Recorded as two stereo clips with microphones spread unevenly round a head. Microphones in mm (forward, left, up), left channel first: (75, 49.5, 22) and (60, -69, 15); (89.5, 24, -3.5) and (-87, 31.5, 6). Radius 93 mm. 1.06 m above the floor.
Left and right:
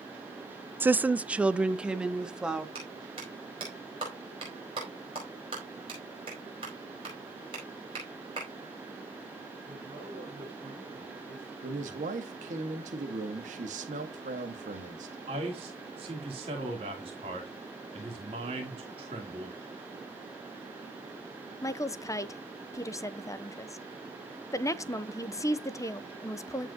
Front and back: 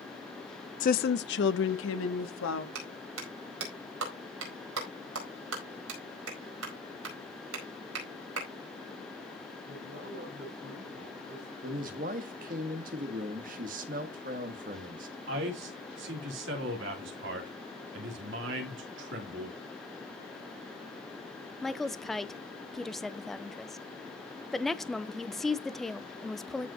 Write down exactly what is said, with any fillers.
Sisson's children came in with flour. When his wife came into the room, she smelt round for him. Ice seemed to settle about his heart, and his mind trembled. Michael's kite, Peter said without interest. But next moment he had seized the tail and was pulling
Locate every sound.
0.8 s a woman speaking: 30° right, 0.5 m; by 2.6 s 15° right, 2.0 m
2.8 s a clap: 160° right, 4.5 m
9.7 s a man speaking: 135° right, 4.5 m
11.6 s a man speaking: 135° right, 1.4 m
15.3 s a man speaking: 150° right, 3 m
21.6 s a woman speaking: 75° left, 0.7 m